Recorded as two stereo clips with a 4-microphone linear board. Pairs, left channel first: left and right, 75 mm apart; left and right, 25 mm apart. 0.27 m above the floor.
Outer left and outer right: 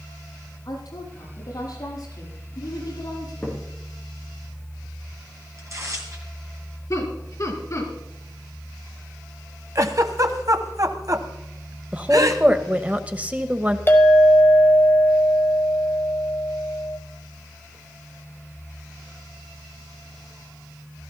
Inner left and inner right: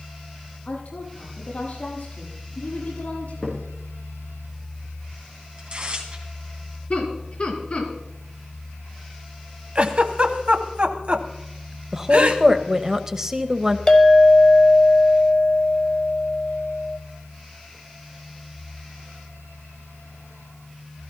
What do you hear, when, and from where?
0.7 s a woman speaking: 55° left (ahead or behind), 8.5 m
3.4 s a crack: 20° left (ahead or behind), 4.5 m
5.6 s tearing paper: 45° right (ahead or behind), 2.5 m
6.9 s laughter: 45° left (ahead or behind), 3.5 m
9.8 s a giggle: 50° right (ahead or behind), 1.0 m
11.9 s a woman speaking: 20° right (ahead or behind), 0.9 m
13.9 s a clink: 30° left (ahead or behind), 0.9 m